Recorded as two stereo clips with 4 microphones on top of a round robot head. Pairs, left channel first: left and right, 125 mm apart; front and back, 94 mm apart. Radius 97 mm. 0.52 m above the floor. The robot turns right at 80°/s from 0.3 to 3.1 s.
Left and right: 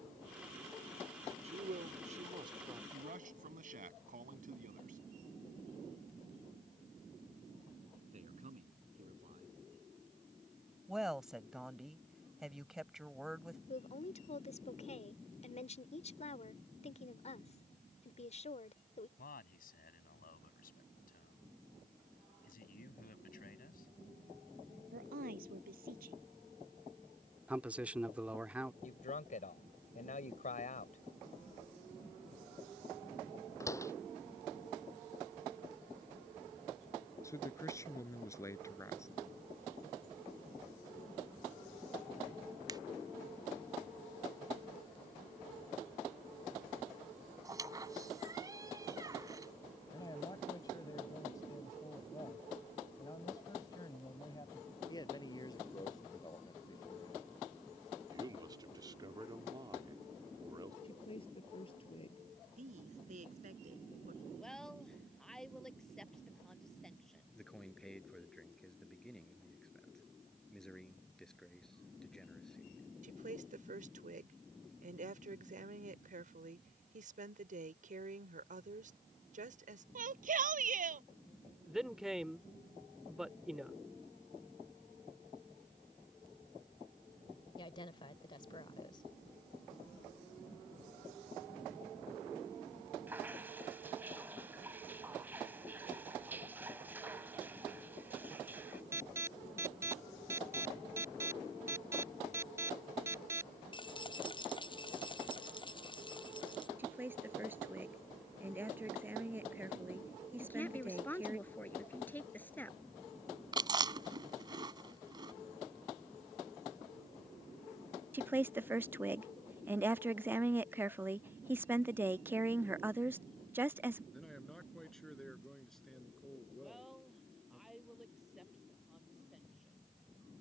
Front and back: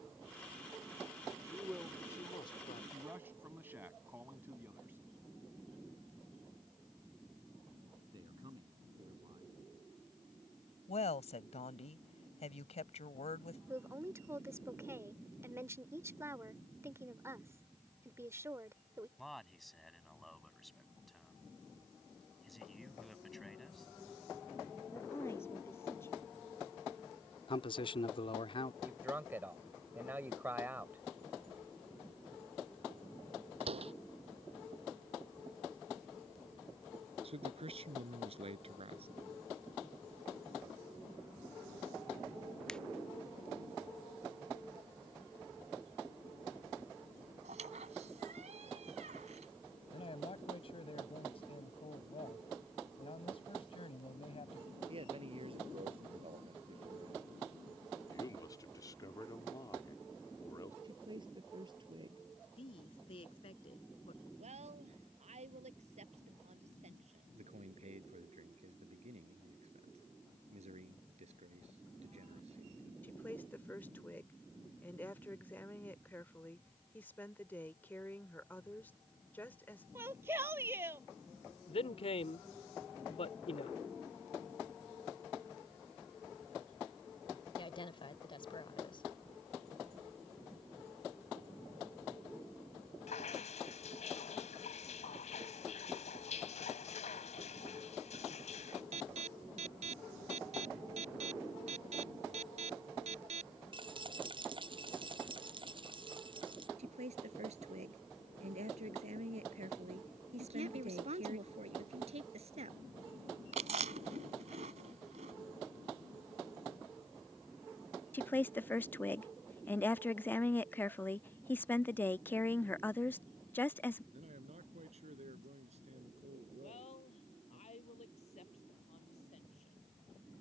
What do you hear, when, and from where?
1.4 s a man speaking: 120° right; by 2.8 s 10° right
2.9 s a man speaking: 120° right; by 5.0 s 105° right
8.1 s a man speaking: 120° right
10.9 s a woman speaking: 5° right
13.7 s a woman speaking: 115° left
19.2 s a man speaking: 90° left
24.9 s a woman speaking: 75° right
27.5 s a man speaking: 10° right
28.8 s a man speaking: 110° left
33.6 s a door slam: 160° left
37.2 s a man speaking: 160° left
42.7 s a finger snap: 75° right
47.4 s a squeak: 155° right
49.9 s a man speaking: 25° left
54.9 s a man speaking: 150° left
58.1 s a man speaking: 40° right
60.8 s a woman speaking: 135° left
62.6 s a woman speaking: 50° right
64.4 s a woman speaking: 175° left
67.3 s a man speaking: 175° left
73.0 s a woman speaking: 75° right
80.0 s a shout: 105° right
81.7 s a man speaking: 5° right
87.6 s a woman speaking: 30° left
93.1 s dripping: 10° right
98.9 s an alarm: 160° right
103.7 s keys jangling: 140° left
106.8 s a woman speaking: 165° right
110.4 s a woman speaking: 165° left
113.5 s chewing: 150° right
118.1 s a woman speaking: 40° right
124.1 s a man speaking: 175° left
126.6 s a woman speaking: straight ahead